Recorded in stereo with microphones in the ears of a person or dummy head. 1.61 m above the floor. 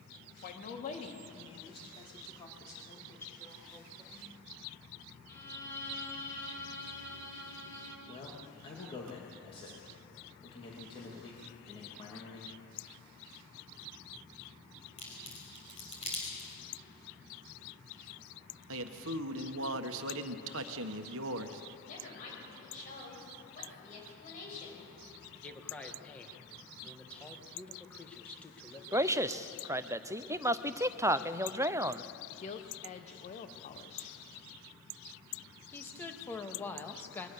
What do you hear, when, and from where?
0.4 s a woman speaking: 50° left (ahead or behind), 2 m; by 4.3 s 5° left (ahead or behind), 5 m
5.3 s a violin: 15° left (ahead or behind), 4.5 m
8.1 s a man speaking: 30° left (ahead or behind), 2.5 m
15.0 s a crack: 30° left (ahead or behind), 5 m
18.7 s a man speaking: 75° right (ahead or behind), 1.3 m
21.9 s a woman speaking: 45° left (ahead or behind), 7.5 m
25.4 s a man speaking: 5° left (ahead or behind), 1.7 m
28.9 s a man speaking: 15° right (ahead or behind), 0.6 m
32.3 s a woman speaking: 40° left (ahead or behind), 1.1 m
35.7 s a woman speaking: 10° left (ahead or behind), 1.6 m